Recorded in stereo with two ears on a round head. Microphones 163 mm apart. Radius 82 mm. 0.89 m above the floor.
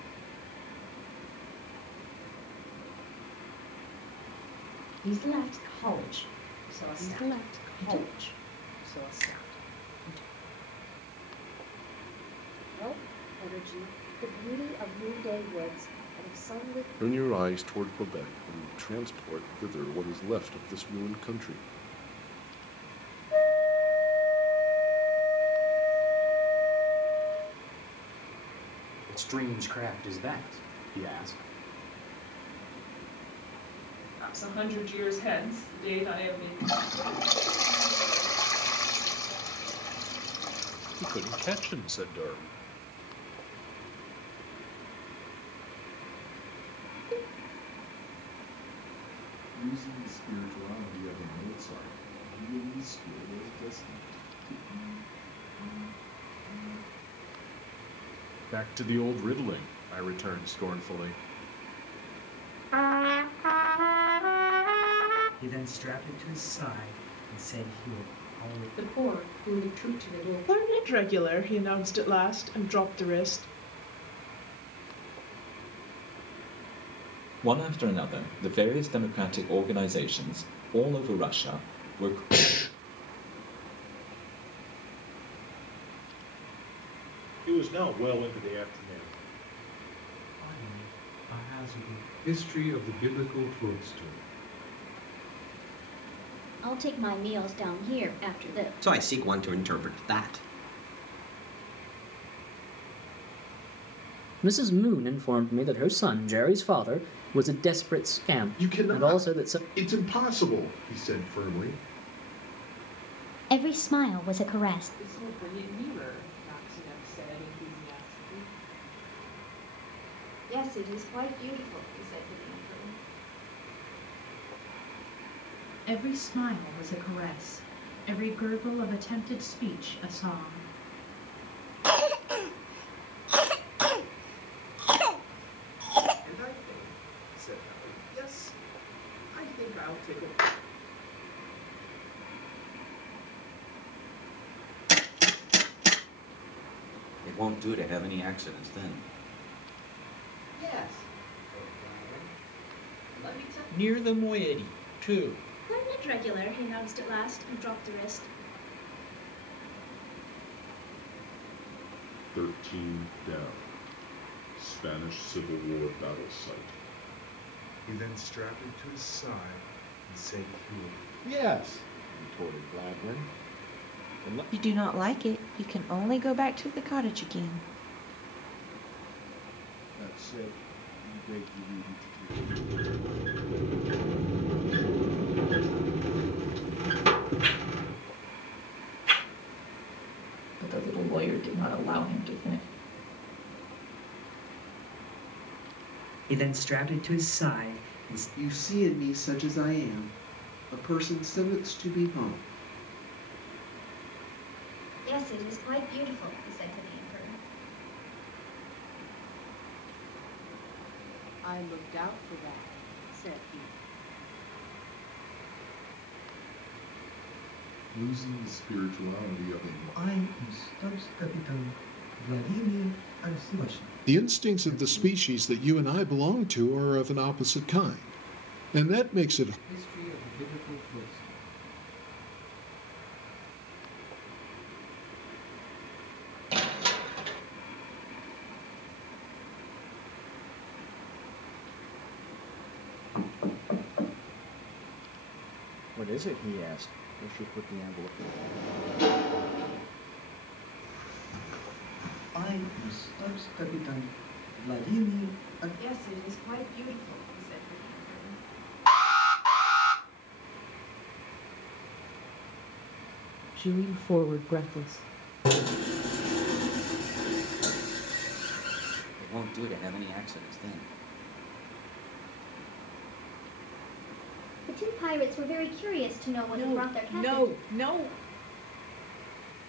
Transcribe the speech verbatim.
He's left college. So He's sad. left college. So sad. Well, energy, the beauty of noonday woods and of sunlit... Turn your eyes toward Quebec and transport thither what is left of this ruined country. What strange craft is that? He asked. Perhaps a hundred years hence, the date I have been... He couldn't catch him, said Darby. Using the spirituality of a Mozart, Viennese spirit is just... Back to the old riddling, I returned scornfully. He then strapped it to his side and said he would always... The poor, who would have trooped to the door. Learned regular, he announced at last, and dropped the wrist. One after another, the various democratic organizations all over Russia were... It was now well into the afternoon. Finally, I hazarded. History of the Biblical Fraudster. I'll take my meals down here after this. So I seek one to interpret that. Missus Moon informed me that her son, Jerry's father, was a desperate scamp. You cannot. And also that some... It's impossible, he said firmly. Every smile was a caress. It's no brilliant mirror, Maxinex said enthusiastically. Yes, it is quite beautiful, he said to the Emperor. Every smile was a caress. Every gurgle of attempted speech a song. Said Harry. Yes, I think I'll take a... It won't do to have any accidents then. Yes, let me tell... Near the moiety, too. Learn it regular, he announced at last, and dropped the wrist. Thirteen down. Spanish Civil War battle site. He then strapped it to his side and said he would... Yes, retorted Gladwin. If you do not like it, you can only go back to the cottage again. That said, I beg you But the little lawyer did not allow him to finish. He then strapped it to his side and said, You see in me such as I am, a person sentenced to be hung. Yes, it is quite beautiful, he said to the Emperor. I looked out for that, said he. Losing the spirituality of a... I am Stabs-Captain Vladimir Arsibashi. The instincts of the species that you and I belong to are of an opposite kind, and that makes it... History of the Biblical Fraudster. What is it? He asked, as she put the envelope in. I am Stabs-Captain Vladimir... Yes, it is quite beautiful, he said to the Emperor. She leaned forward, breathless. It won't do to have any accidents then. The two pirates were very curious to know what no, had brought their captain. No, no!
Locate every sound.
5.0 s a woman speaking: 75° left (ahead or behind), 7.5 m
7.0 s a woman speaking: 55° left (ahead or behind), 1.4 m
9.2 s a finger snap: 85° right, 1.6 m
12.8 s a woman speaking: 10° right (ahead or behind), 2.5 m
17.0 s a man speaking: 5° right (ahead or behind), 0.5 m
23.3 s a flute: 15° left (ahead or behind), 0.8 m
29.1 s a man speaking: 20° right (ahead or behind), 1.8 m
34.2 s a woman speaking: 30° left (ahead or behind), 5 m
36.6 s a toilet flushing: 20° left (ahead or behind), 0.8 m
41.0 s a man speaking: 5° left (ahead or behind), 0.9 m
47.1 s a cowbell: 20° right (ahead or behind), 1.0 m
49.5 s a man speaking: 30° left (ahead or behind), 4 m
54.7 s a phone buzzing: 20° left (ahead or behind), 2.5 m
58.5 s a man speaking: 20° right (ahead or behind), 1.0 m
62.7 s a trumpet: 65° right (ahead or behind), 0.6 m
65.4 s a man speaking: 60° left (ahead or behind), 6 m
68.8 s a woman speaking: 55° left (ahead or behind), 2.5 m
70.5 s a woman speaking: 60° left (ahead or behind), 1.1 m
77.4 s a man speaking: 30° right (ahead or behind), 1.4 m
82.3 s breathing: 45° left (ahead or behind), 0.5 m
87.5 s a man speaking: 70° right (ahead or behind), 1.5 m
90.4 s a woman speaking: 70° left (ahead or behind), 4.5 m
92.2 s a man speaking: 45° left (ahead or behind), 8 m
96.6 s a woman speaking: 45° right (ahead or behind), 2.0 m
98.8 s a man speaking: 60° right (ahead or behind), 1.5 m
104.4 s a man speaking: 20° right (ahead or behind), 0.5 m
108.6 s a man speaking: 70° left (ahead or behind), 1.9 m
113.5 s a woman speaking: 25° left (ahead or behind), 0.7 m
115.0 s a woman speaking: 10° left (ahead or behind), 2 m
120.5 s a woman speaking: 25° right (ahead or behind), 2.5 m
125.9 s a woman speaking: 60° left (ahead or behind), 7 m
131.8 s a cough: 10° right (ahead or behind), 0.9 m
136.2 s a man speaking: 50° left (ahead or behind), 7.5 m
140.4 s a clap: 75° left (ahead or behind), 1.5 m
144.9 s a gunshot: 40° right (ahead or behind), 1.0 m
147.2 s a man speaking: 15° right (ahead or behind), 2 m
150.6 s a man speaking: 30° left (ahead or behind), 5 m
153.7 s a man speaking: 55° left (ahead or behind), 1.2 m
155.7 s a woman speaking: 80° left, 3 m
162.3 s a man speaking: 80° left, 1.3 m
167.9 s a man speaking: 70° left (ahead or behind), 2.5 m
171.2 s a man speaking: 35° right (ahead or behind), 0.8 m
174.5 s a woman speaking: 5° right (ahead or behind), 1.1 m
179.9 s a man speaking: 60° left (ahead or behind), 6.5 m
182.3 s a sliding door: 35° right (ahead or behind), 0.6 m
187.4 s a whoosh: 40° right (ahead or behind), 3 m
190.6 s a woman speaking: 35° left (ahead or behind), 5 m
196.3 s a man speaking: 65° right (ahead or behind), 1.4 m
198.4 s a woman speaking: 60° left (ahead or behind), 1.8 m
205.1 s a woman speaking: 65° left (ahead or behind), 4 m
211.4 s a woman speaking: 60° left (ahead or behind), 2 m
217.9 s a man speaking: 55° left (ahead or behind), 6.5 m
219.9 s a man speaking: 65° left (ahead or behind), 5 m
224.1 s a man speaking: 40° right (ahead or behind), 0.5 m
229.7 s a man speaking: 60° left (ahead or behind), 6.5 m
236.5 s crushing: 30° right (ahead or behind), 0.9 m
243.1 s knocking: 75° left (ahead or behind), 3 m
246.0 s a man speaking: 25° right (ahead or behind), 1.0 m
248.2 s a sliding door: 50° left (ahead or behind), 3.5 m
250.8 s footsteps: 60° left (ahead or behind), 3 m; by 253.3 s 55° left (ahead or behind), 5 m
252.3 s a man speaking: 30° left (ahead or behind), 4.5 m
255.8 s a woman speaking: 60° left (ahead or behind), 5 m
258.9 s an alarm: 25° left (ahead or behind), 5 m
263.6 s a woman speaking: 10° left (ahead or behind), 0.6 m
265.4 s a drill: 30° left (ahead or behind), 2.5 m
269.2 s a man speaking: 20° right (ahead or behind), 1.1 m
274.7 s a woman speaking: 10° left (ahead or behind), 2 m
276.5 s a woman speaking: 45° right (ahead or behind), 1.6 m